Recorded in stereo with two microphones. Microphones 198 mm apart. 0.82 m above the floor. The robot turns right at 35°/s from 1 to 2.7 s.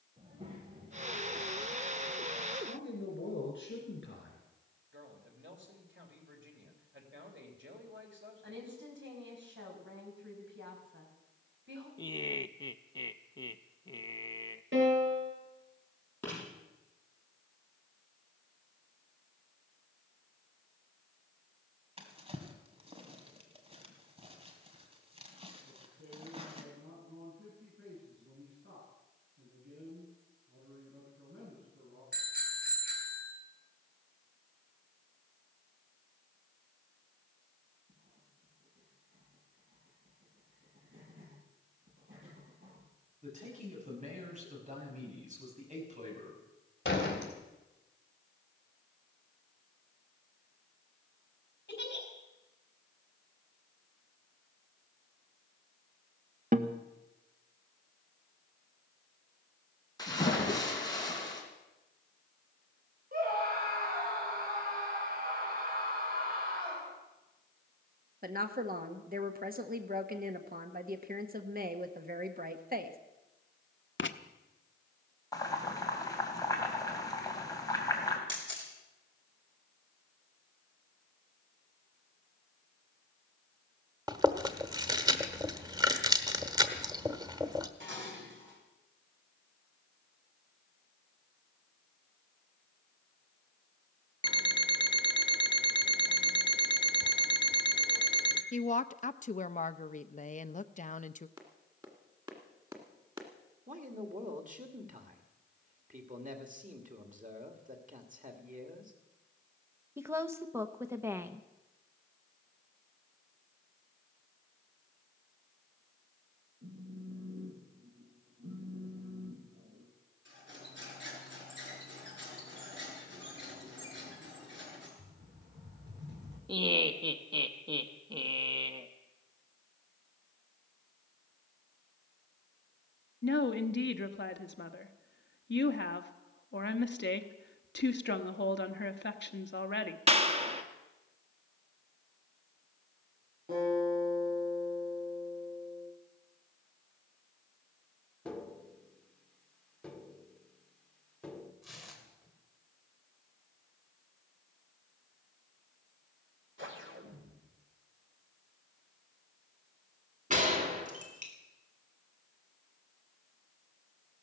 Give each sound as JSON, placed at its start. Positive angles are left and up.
{"t": 0.2, "sound": "a child speaking", "azimuth_deg": -155, "distance_m": 2.0}
{"t": 2.7, "sound": "a man speaking", "side_deg": 70, "distance_m": 3.5}
{"t": 4.9, "sound": "a man speaking", "side_deg": -70, "distance_m": 3.0}
{"t": 8.4, "sound": "a woman speaking", "side_deg": -70, "distance_m": 4.5}
{"t": 12.0, "sound": "laughter", "side_deg": 20, "distance_m": 0.6}
{"t": 14.7, "sound": "a piano", "side_deg": -80, "distance_m": 5.5}
{"t": 16.2, "sound": "writing", "side_deg": 10, "distance_m": 7.5}
{"t": 22.0, "sound": "a drawer", "side_deg": -30, "distance_m": 2.0}
{"t": 25.6, "sound": "a man speaking", "side_deg": -70, "distance_m": 9.0}
{"t": 32.1, "sound": "a bicycle bell", "side_deg": -55, "distance_m": 4.0}
{"t": 37.9, "sound": "writing", "side_deg": -85, "distance_m": 8.0}
{"t": 43.2, "sound": "a man speaking", "side_deg": -40, "distance_m": 6.0}
{"t": 46.9, "sound": "a door slam", "side_deg": 60, "distance_m": 3.5}
{"t": 51.7, "sound": "a giggle", "side_deg": 60, "distance_m": 4.5}
{"t": 56.5, "sound": "a guitar", "side_deg": -40, "distance_m": 0.8}
{"t": 60.0, "sound": "a splash", "side_deg": 20, "distance_m": 3.0}
{"t": 63.1, "sound": "a scream", "side_deg": -50, "distance_m": 4.5}
{"t": 68.2, "sound": "a woman speaking", "side_deg": -50, "distance_m": 1.2}
{"t": 74.0, "sound": "writing", "side_deg": 70, "distance_m": 0.7}
{"t": 75.3, "sound": "boiling", "side_deg": 15, "distance_m": 2.5}
{"t": 78.3, "sound": "a camera shutter", "side_deg": -70, "distance_m": 3.5}
{"t": 84.1, "sound": "chewing", "side_deg": -20, "distance_m": 1.1}
{"t": 87.8, "sound": "dishes clattering", "side_deg": -70, "distance_m": 3.0}
{"t": 94.2, "sound": "an alarm clock", "side_deg": 25, "distance_m": 0.8}
{"t": 98.5, "sound": "a woman speaking", "side_deg": 40, "distance_m": 0.5}
{"t": 101.4, "sound": "a clap", "side_deg": -20, "distance_m": 1.7}
{"t": 103.7, "sound": "a man speaking", "side_deg": -40, "distance_m": 1.9}
{"t": 110.0, "sound": "a woman speaking", "side_deg": -15, "distance_m": 0.8}
{"t": 116.6, "sound": "a phone buzzing", "side_deg": -85, "distance_m": 4.5}
{"t": 120.2, "sound": "cutlery clinking", "side_deg": -75, "distance_m": 6.5}
{"t": 125.0, "sound": "a rattle", "side_deg": -65, "distance_m": 4.0}
{"t": 126.5, "sound": "laughter", "side_deg": -25, "distance_m": 1.0}
{"t": 133.2, "sound": "a woman speaking", "side_deg": 65, "distance_m": 1.0}
{"t": 140.1, "sound": "a clap", "side_deg": -30, "distance_m": 0.9}
{"t": 143.5, "sound": "a guitar", "side_deg": -45, "distance_m": 9.0}
{"t": 148.2, "sound": "tapping", "side_deg": 5, "distance_m": 1.3}
{"t": 151.6, "sound": "tearing paper", "side_deg": 0, "distance_m": 2.5}
{"t": 156.6, "sound": "a whoosh", "side_deg": -80, "distance_m": 1.5}
{"t": 160.3, "sound": "a gunshot", "side_deg": -40, "distance_m": 2.0}